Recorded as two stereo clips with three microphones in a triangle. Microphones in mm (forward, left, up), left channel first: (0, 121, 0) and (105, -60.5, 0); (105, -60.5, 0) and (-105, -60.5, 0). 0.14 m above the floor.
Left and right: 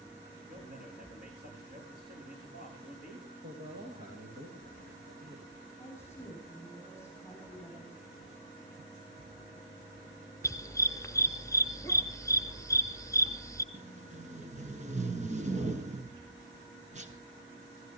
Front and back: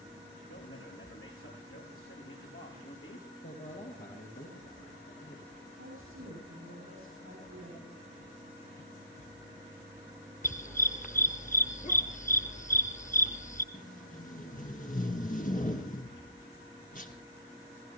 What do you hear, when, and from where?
0.5 s a man speaking: 20° right, 6 m
3.4 s a man speaking: 25° right, 3.5 m
5.8 s a woman speaking: 160° right, 7.5 m
10.4 s a dog barking: 45° left, 1.2 m
13.7 s tape being pulled: 25° right, 1.7 m